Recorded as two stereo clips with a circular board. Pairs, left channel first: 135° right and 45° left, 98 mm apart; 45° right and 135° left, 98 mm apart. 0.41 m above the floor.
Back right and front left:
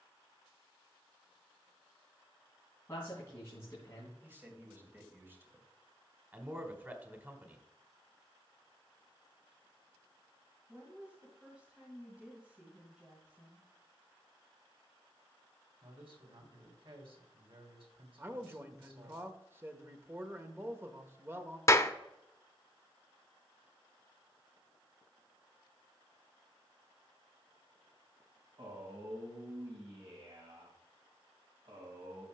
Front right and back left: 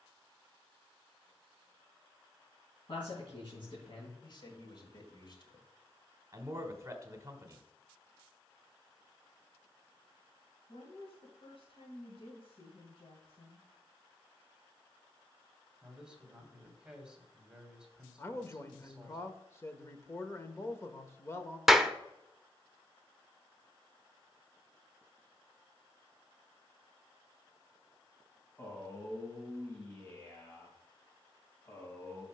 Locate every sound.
2.9 s a man speaking: 70° right, 3 m
4.2 s a man speaking: 20° right, 2.5 m
6.3 s a man speaking: 100° left, 1.5 m
10.7 s a woman speaking: 35° right, 2.5 m
15.8 s a man speaking: 55° left, 2.5 m
18.2 s a man speaking: 5° right, 1.0 m
21.7 s a clap: 140° right, 0.6 m
28.6 s a man speaking: 20° left, 2 m